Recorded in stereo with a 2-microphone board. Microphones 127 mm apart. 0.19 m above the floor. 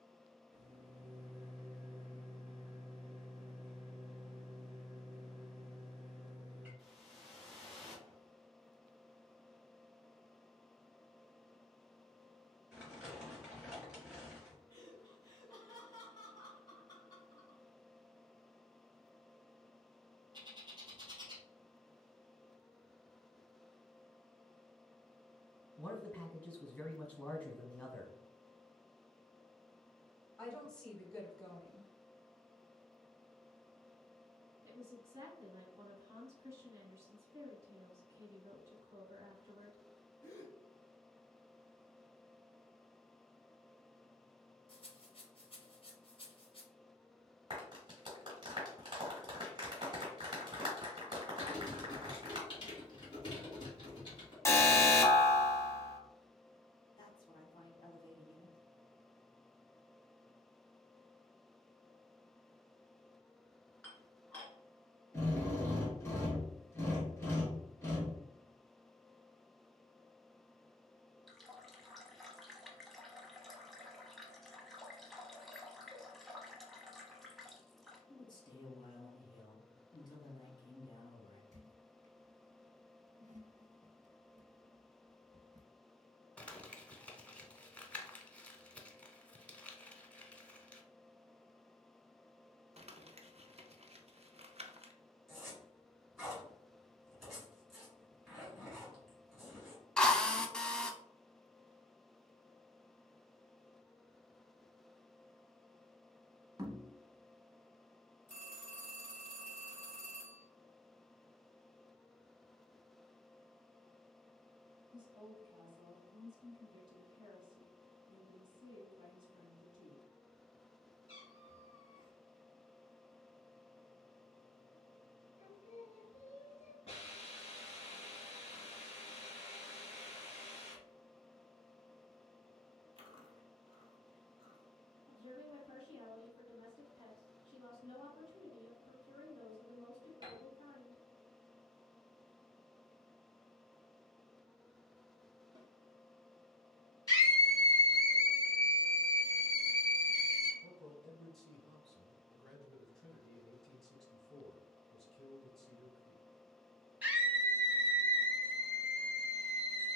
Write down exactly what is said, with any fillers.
One of the packages was very much larger than the other. I don't see the good of going. It was exactly like one of Hans Christian Andersen's fairy tales, Katie wrote to Clover afterward. This old castle had once been convicted of heresy and been saved by his friend the Duke. Observing my partiality for domestic pets, she lost no opportunity of procuring those of the most dependable kind.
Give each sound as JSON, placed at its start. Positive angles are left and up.
{"t": 0.5, "sound": "a microwave", "side_deg": -15, "distance_m": 1.4}
{"t": 6.8, "sound": "a whoosh", "side_deg": 0, "distance_m": 1.3}
{"t": 12.7, "sound": "crumpling", "side_deg": -5, "distance_m": 1.9}
{"t": 14.7, "sound": "laughter", "side_deg": 30, "distance_m": 1.5}
{"t": 20.3, "sound": "a bird", "side_deg": -40, "distance_m": 1.0}
{"t": 25.8, "sound": "a man speaking", "side_deg": 10, "distance_m": 1.2}
{"t": 30.4, "sound": "a woman speaking", "side_deg": 5, "distance_m": 1.1}
{"t": 34.6, "sound": "a woman speaking", "side_deg": -25, "distance_m": 1.5}
{"t": 40.2, "sound": "a gasp", "side_deg": 25, "distance_m": 1.7}
{"t": 44.7, "sound": "a rattle", "side_deg": 45, "distance_m": 0.9}
{"t": 47.5, "sound": "a clap", "side_deg": -35, "distance_m": 1.6}
{"t": 51.4, "sound": "typing on a keyboard", "side_deg": 40, "distance_m": 2.0}
{"t": 54.5, "sound": "an alarm", "side_deg": 20, "distance_m": 0.7}
{"t": 57.0, "sound": "a woman speaking", "side_deg": 35, "distance_m": 1.2}
{"t": 63.8, "sound": "dishes clattering", "side_deg": 10, "distance_m": 1.8}
{"t": 65.1, "sound": "a drill", "side_deg": 20, "distance_m": 1.2}
{"t": 71.3, "sound": "a running tap", "side_deg": 0, "distance_m": 0.7}
{"t": 78.1, "sound": "a man speaking", "side_deg": 35, "distance_m": 1.4}
{"t": 81.5, "sound": "a squeak", "side_deg": -85, "distance_m": 0.8}
{"t": 86.4, "sound": "crumpling", "side_deg": 10, "distance_m": 0.7}
{"t": 92.8, "sound": "crumpling", "side_deg": -55, "distance_m": 0.5}
{"t": 95.3, "sound": "a zipper", "side_deg": 0, "distance_m": 1.9}
{"t": 100.0, "sound": "a drill", "side_deg": 5, "distance_m": 0.5}
{"t": 106.6, "sound": "knocking", "side_deg": -30, "distance_m": 0.8}
{"t": 108.3, "sound": "a phone ringing", "side_deg": 20, "distance_m": 1.9}
{"t": 114.9, "sound": "a woman speaking", "side_deg": -35, "distance_m": 1.7}
{"t": 121.1, "sound": "a cat meowing", "side_deg": 45, "distance_m": 1.3}
{"t": 125.4, "sound": "singing", "side_deg": 75, "distance_m": 0.7}
{"t": 126.9, "sound": "a hiss", "side_deg": 50, "distance_m": 1.6}
{"t": 133.0, "sound": "chewing", "side_deg": -45, "distance_m": 1.1}
{"t": 135.1, "sound": "a woman speaking", "side_deg": 40, "distance_m": 1.4}
{"t": 140.2, "sound": "a piano", "side_deg": -35, "distance_m": 1.3}
{"t": 145.6, "sound": "a snare drum", "side_deg": -30, "distance_m": 0.9}
{"t": 147.1, "sound": "a scream", "side_deg": 30, "distance_m": 1.5}
{"t": 150.6, "sound": "a man speaking", "side_deg": 0, "distance_m": 1.0}
{"t": 157.0, "sound": "a scream", "side_deg": -15, "distance_m": 1.4}